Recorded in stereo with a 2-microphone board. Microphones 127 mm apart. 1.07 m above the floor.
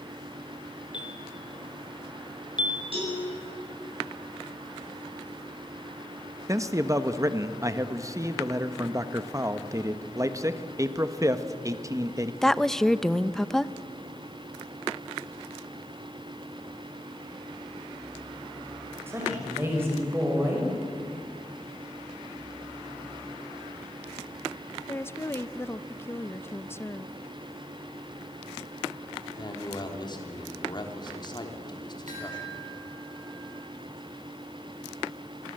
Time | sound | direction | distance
0.9 | a bell | 40° left (ahead or behind) | 3.5 m
2.9 | a cowbell | 45° right (ahead or behind) | 9 m
6.5 | a man speaking | 25° right (ahead or behind) | 1.2 m
12.4 | a woman speaking | centre (ahead or behind) | 0.8 m
19.1 | a woman speaking | 20° right (ahead or behind) | 5 m
24.9 | a woman speaking | 20° left (ahead or behind) | 0.6 m
29.4 | a man speaking | 35° left (ahead or behind) | 3.5 m
32.1 | a chime | 70° right (ahead or behind) | 9 m